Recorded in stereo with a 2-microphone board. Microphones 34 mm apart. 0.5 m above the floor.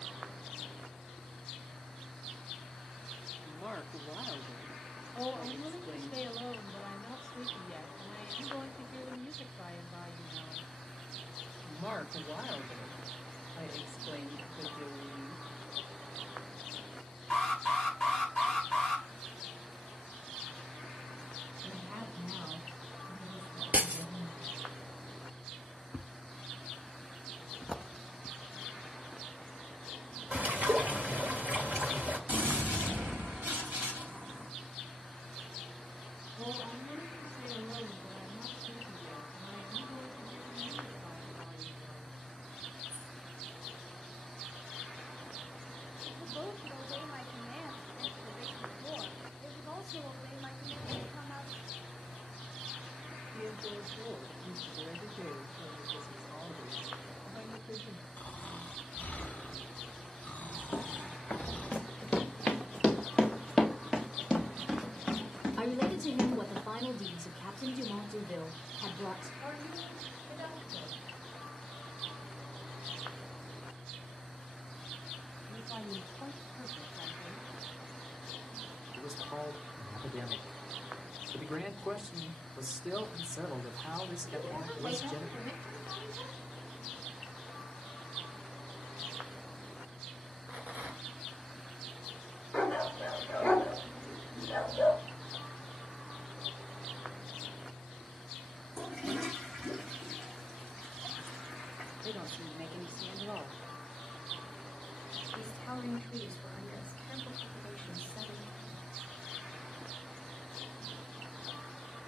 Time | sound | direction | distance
3.4 | a woman speaking | 5° left (ahead or behind) | 0.8 m
5.2 | a woman speaking | 10° left (ahead or behind) | 0.8 m
11.7 | a woman speaking | centre (ahead or behind) | 1.7 m
17.3 | an alarm | 5° left (ahead or behind) | 2.5 m
21.6 | a woman speaking | 35° right (ahead or behind) | 4.5 m
23.7 | breaking glass | 55° right (ahead or behind) | 0.7 m
25.9 | a thud | 25° right (ahead or behind) | 0.8 m
30.3 | a bird | 55° right (ahead or behind) | 1.7 m
32.3 | a gunshot | 65° right (ahead or behind) | 3 m
36.4 | a woman speaking | 45° right (ahead or behind) | 4 m
42.9 | keys jangling | 75° right (ahead or behind) | 4 m
46.0 | a woman speaking | 5° right (ahead or behind) | 1.2 m
50.6 | a drawer | 20° right (ahead or behind) | 5 m
53.3 | a woman speaking | 20° right (ahead or behind) | 1.3 m
58.2 | snoring | 40° left (ahead or behind) | 2 m
60.7 | running footsteps | 45° left (ahead or behind) | 2.5 m
65.6 | a woman speaking | 5° right (ahead or behind) | 1.0 m
69.4 | a woman speaking | 50° right (ahead or behind) | 3 m
75.5 | a woman speaking | 15° left (ahead or behind) | 0.9 m
79.0 | a man speaking | 10° right (ahead or behind) | 1.4 m
84.3 | a woman speaking | 45° right (ahead or behind) | 4 m
90.5 | a rattle | 50° right (ahead or behind) | 1.9 m
92.5 | a dog barking | 30° left (ahead or behind) | 2.5 m
98.8 | a toilet flushing | centre (ahead or behind) | 3 m
102.0 | a woman speaking | 45° right (ahead or behind) | 1.0 m
105.3 | a woman speaking | 35° left (ahead or behind) | 1.6 m